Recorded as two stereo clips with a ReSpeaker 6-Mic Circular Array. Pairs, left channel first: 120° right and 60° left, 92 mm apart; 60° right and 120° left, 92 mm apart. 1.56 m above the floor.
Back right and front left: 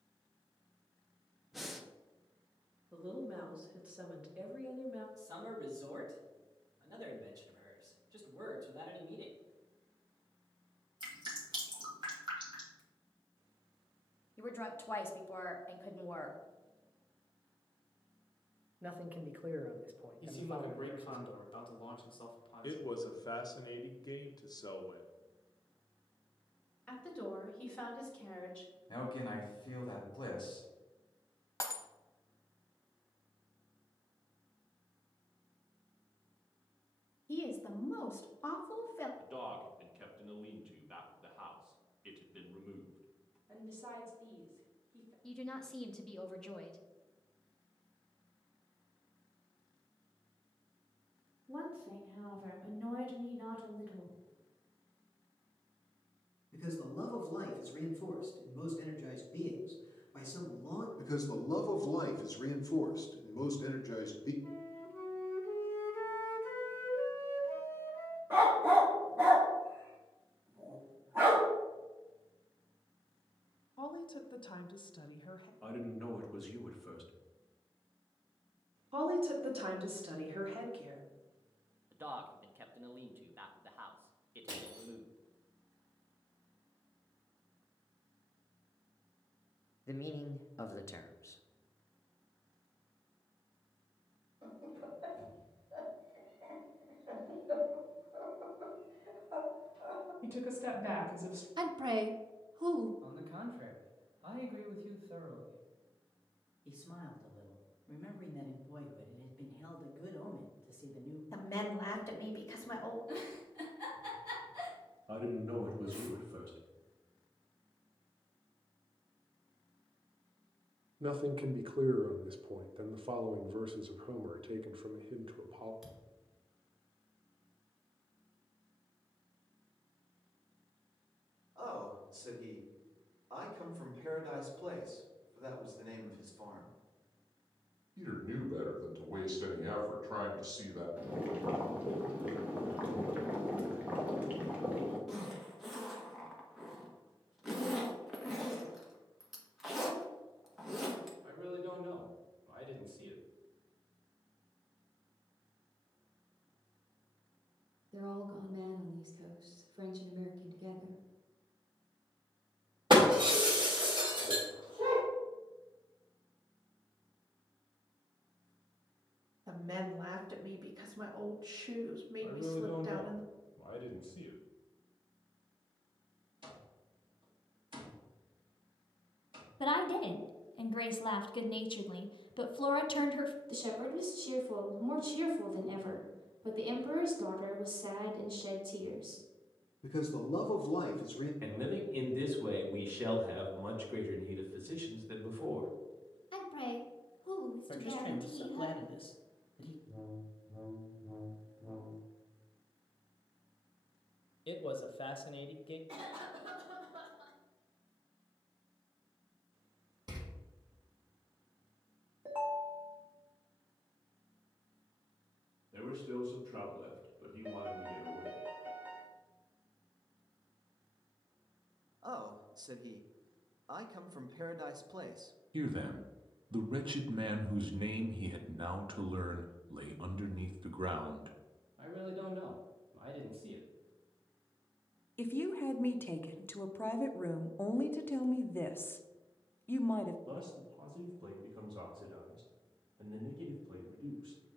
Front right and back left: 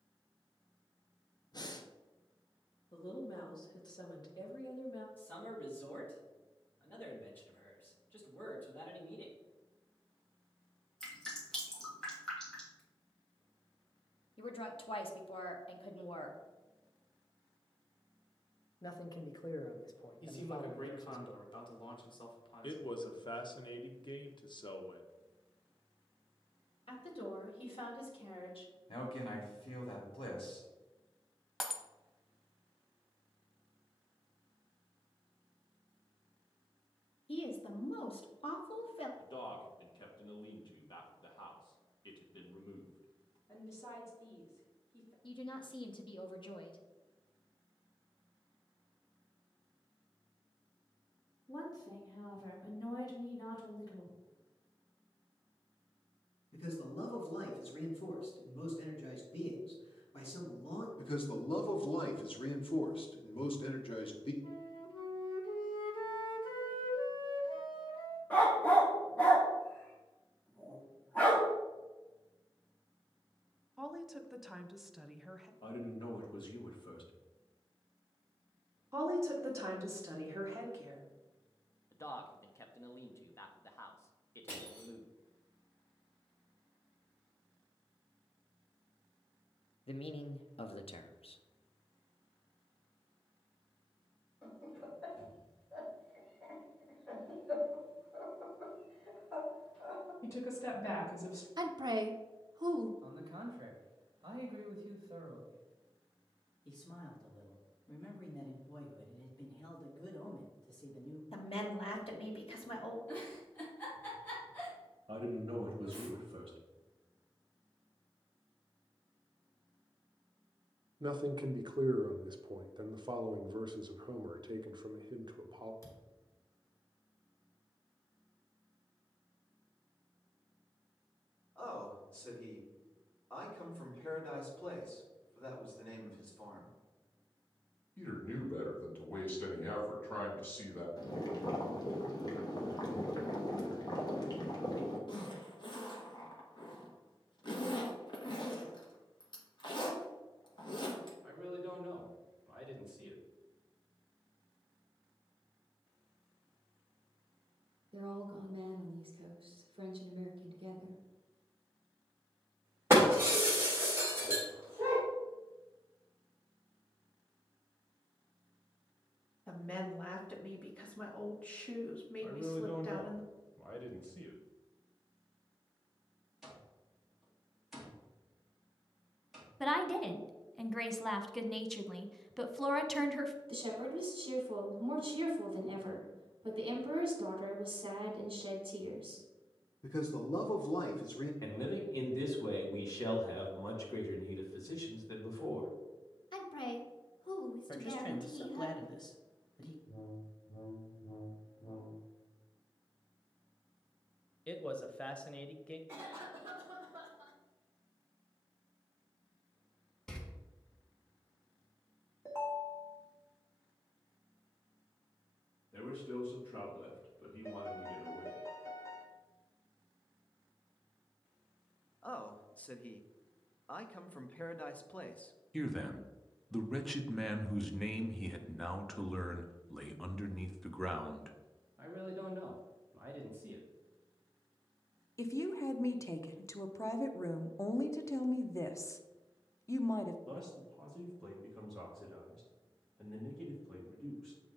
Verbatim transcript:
The little mouse had summoned every other mouse. Summer resort? Another invention of hers. Just words without any meaning. You were drunk twice before and couldn't work. Nothing can be clearer on this point. He seemed like a great condor about to launch himself upon us. It was a fascinating game to sew in. At the door, he found his carriage. Now again, I feel that bliss. He is the most awful fellow. The dog had been kept in a lean-to back of the house. It had been removed. And besides these, he... You do not seem to be overjoyed. One thing, however, annoyed me not a little. Because the love of life is reinforced in most energized beings by some long... Because the love of life is reinforced in most energized beings... Ollie took the time to study her head. I didn't know it was you at first. Ollie took the time to study her headgear. The dog had been kept in a lean-to back of the house. It had been removed. The meaning of the terms. He took a step back as if... And pray, who? On the contrary, I agree with you thoroughly. He smiled a little, remembering that in boyhood it had been held a good omen to see the new... The men laughed at me because my old... I didn't know it was you at first. Nothing can be clearer on this point than the following verses of Homer taken from a hymn to Apollo. Oh, said he, I come from Paradise Place, for that was the name of his farm. Peter knew better than to waste any effort trying to see that. I really don't know. I didn't see it. They're all gone mad on these coasts, French and American together. The men laughed at me because my old shoes made I me really slip down in the... I didn't see it. But I didn't. And Grace laughed good-naturedly, but Flora turned her... The shepherd was cheerful, more cheerful than ever, but the emperor's daughter was sad and shed tears. Because the love of life is real. And living in this way, we shall have much greater need of physicians than before. And pray, who is to guarantee was so glad of this that he... It was a fascinating game. There was still some trout left, but he wanted to get away. Oh, said he, I come from Paradise Place. Here then, the wretched man whose name he had now to learn lay underneath the ground. I really don't know. I didn't see it. If you had me taken to a private room only to tell me this, you might have... Thus the positive plate becomes oxidized, and the negative plate reduced.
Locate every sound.
1.5 s breathing: 30° right, 0.6 m
2.9 s a woman speaking: 20° right, 1.7 m
5.2 s a man speaking: 10° left, 2.5 m
11.0 s dripping: 25° left, 2 m
14.4 s a woman speaking: 55° right, 1.0 m
18.8 s a man speaking: 15° right, 0.8 m
20.2 s a man speaking: 90° right, 1.1 m
22.6 s a man speaking: 85° right, 0.8 m
26.9 s a woman speaking: 40° right, 1.9 m
28.9 s a man speaking: 75° right, 1.4 m
31.6 s breaking glass: 150° right, 0.8 m
37.3 s a woman speaking: 55° right, 1.1 m
39.2 s a man speaking: 20° right, 1.5 m
43.5 s a woman speaking: straight ahead, 3 m
45.2 s a woman speaking: 35° right, 0.9 m
51.5 s a woman speaking: 15° right, 2.5 m
56.5 s a man speaking: 50° right, 2 m
61.0 s a man speaking: 70° right, 1.2 m
64.4 s a flute: 55° right, 1.0 m
68.3 s a dog barking: 5° left, 1.3 m
73.8 s a woman speaking: 155° right, 0.6 m
75.6 s a man speaking: 30° right, 1.3 m
78.9 s a woman speaking: 60° left, 1.5 m
81.9 s a man speaking: 5° right, 0.7 m
84.5 s crushing: 10° left, 3 m
89.9 s a man speaking: 60° right, 0.5 m
94.4 s laughter: 25° left, 3 m
100.2 s a woman speaking: straight ahead, 1.8 m
101.6 s a woman speaking: 85° left, 0.6 m
103.0 s a man speaking: 75° left, 1.9 m
106.7 s a man speaking: 20° right, 2 m
111.3 s a woman speaking: 55° right, 1.7 m
113.1 s a giggle: 10° left, 3 m
115.1 s a man speaking: 90° left, 1.3 m
121.0 s a man speaking: 85° left, 0.7 m
125.8 s a thud: 25° right, 1.6 m
131.6 s a man speaking: 15° left, 3 m
138.0 s a man speaking: 10° left, 1.9 m
141.0 s boiling: 15° right, 1.2 m
145.1 s a zipper: 30° right, 1.4 m
151.2 s a man speaking: 35° left, 2 m
157.9 s a woman speaking: 95° left, 1.8 m
162.9 s breaking glass: 65° left, 1.6 m
169.5 s a woman speaking: 15° left, 1.4 m
172.2 s a man speaking: 135° right, 0.7 m
176.4 s an alarm clock: 35° left, 2.0 m
179.6 s a woman speaking: 150° right, 0.7 m
183.5 s a woman speaking: 90° left, 1.8 m
189.8 s a man speaking: 105° right, 0.6 m
191.4 s a man speaking: 5° right, 1.9 m
196.3 s a woman speaking: 95° right, 1.1 m
197.7 s a man speaking: 105° right, 1.3 m
199.9 s a whoosh: 25° right, 0.8 m
204.5 s a man speaking: 140° right, 0.6 m
205.9 s a cough: 55° left, 1.5 m
210.1 s a door slam: 20° left, 1.3 m
212.2 s a ringtone: 5° right, 1.5 m
215.7 s a man speaking: 10° left, 2.5 m
217.4 s a piano: 10° right, 0.9 m
222.0 s a man speaking: 15° left, 0.5 m
225.5 s a man speaking: 30° left, 0.5 m
231.8 s a man speaking: 55° left, 0.8 m
235.2 s a woman speaking: 75° right, 0.5 m
240.2 s a man speaking: 25° left, 1.2 m